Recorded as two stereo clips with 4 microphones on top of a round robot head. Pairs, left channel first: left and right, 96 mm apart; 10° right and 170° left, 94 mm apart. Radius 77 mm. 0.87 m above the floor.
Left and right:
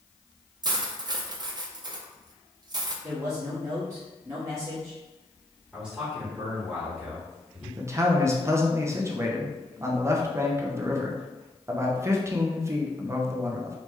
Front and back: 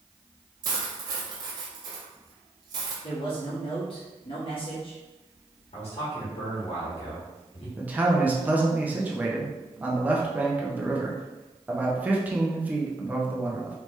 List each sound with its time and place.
0.6 s cutlery clinking: 135° right, 0.7 m
3.0 s a man speaking: 30° right, 1.6 m
5.7 s a man speaking: 5° right, 1.9 m
7.8 s a man speaking: 130° right, 1.0 m